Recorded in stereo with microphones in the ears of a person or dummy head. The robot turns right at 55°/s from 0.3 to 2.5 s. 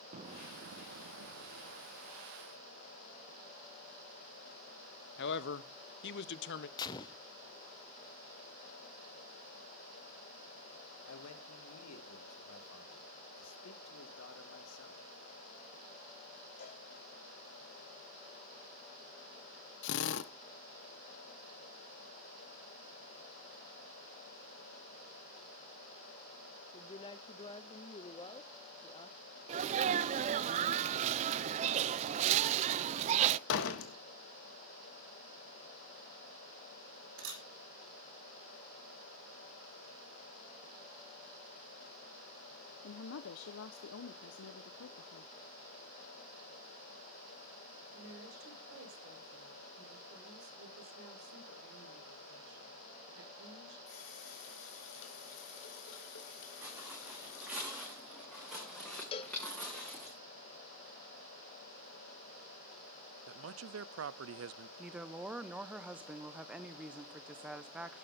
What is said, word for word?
However, he was determined. I went immediately to my father to speak to his daughter myself. Would you like to drive the mule out? He And her mother, she lost the only person ever to cope with her. Marriage took place, therefore, in accordance with this now superannuated function, at age. That much of their property has been. Neither Laura nor her husband will have any reason for dissatisfaction.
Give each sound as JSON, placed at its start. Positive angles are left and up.
{"t": 0.1, "sound": "an explosion", "azimuth_deg": -145, "distance_m": 1.5}
{"t": 5.2, "sound": "a man speaking", "side_deg": 65, "distance_m": 1.1}
{"t": 6.8, "sound": "a gunshot", "side_deg": 25, "distance_m": 0.7}
{"t": 11.1, "sound": "a man speaking", "side_deg": 90, "distance_m": 2.0}
{"t": 16.6, "sound": "a cowbell", "side_deg": 45, "distance_m": 2.5}
{"t": 19.8, "sound": "a drill", "side_deg": 75, "distance_m": 1.0}
{"t": 26.7, "sound": "a woman speaking", "side_deg": 25, "distance_m": 0.7}
{"t": 29.5, "sound": "a sneeze", "side_deg": -40, "distance_m": 0.7}
{"t": 33.5, "sound": "a door slam", "side_deg": 70, "distance_m": 1.5}
{"t": 37.2, "sound": "a camera shutter", "side_deg": -70, "distance_m": 4.5}
{"t": 42.8, "sound": "a woman speaking", "side_deg": 70, "distance_m": 0.7}
{"t": 47.9, "sound": "a woman speaking", "side_deg": -65, "distance_m": 7.0}
{"t": 53.9, "sound": "a running tap", "side_deg": 70, "distance_m": 2.5}
{"t": 56.6, "sound": "footsteps", "side_deg": -10, "distance_m": 7.0}
{"t": 59.1, "sound": "a cowbell", "side_deg": 30, "distance_m": 1.3}
{"t": 63.3, "sound": "a man speaking", "side_deg": -70, "distance_m": 0.6}
{"t": 64.8, "sound": "a woman speaking", "side_deg": -5, "distance_m": 0.9}